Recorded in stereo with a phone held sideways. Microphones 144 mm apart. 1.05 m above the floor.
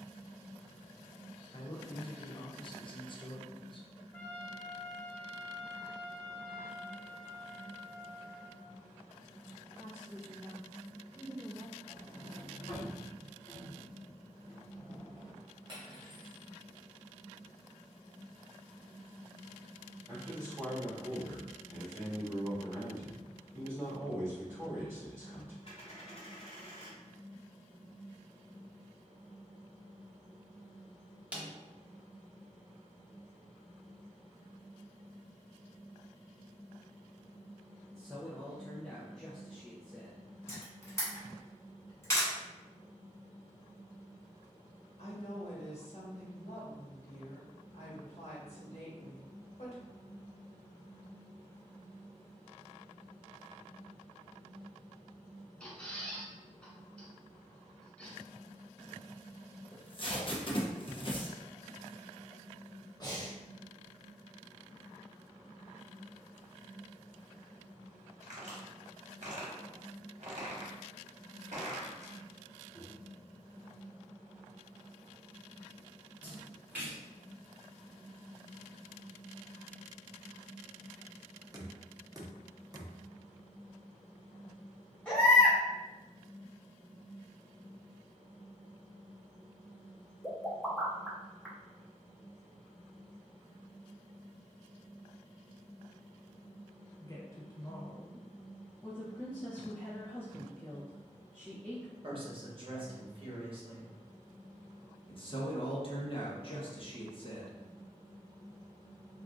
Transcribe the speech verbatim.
I looked into the offices and storerooms. Absolutely not. Even the left. After the squire got older, and a family grew up around him, he was not always victorious in his hunt. So it all turned out just as she had said. I know it is something lovely, dear, I replied sedately, but was a princess who had her husband killed. She ate. Ursus addressed him furiously. And so it all turned out just as she had said.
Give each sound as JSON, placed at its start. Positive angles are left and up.
{"t": 1.5, "sound": "a man speaking", "side_deg": 40, "distance_m": 0.6}
{"t": 4.1, "sound": "a trumpet", "side_deg": 15, "distance_m": 0.8}
{"t": 9.8, "sound": "a woman speaking", "side_deg": 20, "distance_m": 0.6}
{"t": 11.9, "sound": "a sliding door", "side_deg": 50, "distance_m": 1.3}
{"t": 15.7, "sound": "cutlery clinking", "side_deg": -35, "distance_m": 0.9}
{"t": 20.1, "sound": "a man speaking", "side_deg": -20, "distance_m": 2.0}
{"t": 25.6, "sound": "a dropped coin", "side_deg": 50, "distance_m": 1.2}
{"t": 31.3, "sound": "a snare drum", "side_deg": -10, "distance_m": 0.6}
{"t": 37.9, "sound": "a man speaking", "side_deg": 5, "distance_m": 0.6}
{"t": 40.5, "sound": "a camera shutter", "side_deg": 20, "distance_m": 1.5}
{"t": 45.0, "sound": "a woman speaking", "side_deg": 55, "distance_m": 1.3}
{"t": 55.6, "sound": "a squeak", "side_deg": 5, "distance_m": 1.0}
{"t": 59.7, "sound": "tape being pulled", "side_deg": 40, "distance_m": 0.6}
{"t": 63.0, "sound": "breathing", "side_deg": 35, "distance_m": 0.9}
{"t": 68.2, "sound": "a crack", "side_deg": -60, "distance_m": 0.9}
{"t": 72.8, "sound": "tapping", "side_deg": -5, "distance_m": 0.6}
{"t": 76.2, "sound": "a splash", "side_deg": -10, "distance_m": 1.9}
{"t": 81.5, "sound": "knocking", "side_deg": -25, "distance_m": 0.5}
{"t": 85.0, "sound": "a baby crying", "side_deg": 10, "distance_m": 1.8}
{"t": 90.2, "sound": "a pop", "side_deg": 0, "distance_m": 0.6}
{"t": 97.0, "sound": "a woman speaking", "side_deg": 25, "distance_m": 0.9}
{"t": 98.8, "sound": "a woman speaking", "side_deg": 15, "distance_m": 0.7}
{"t": 102.0, "sound": "a man speaking", "side_deg": -40, "distance_m": 1.0}
{"t": 105.1, "sound": "a man speaking", "side_deg": 40, "distance_m": 0.9}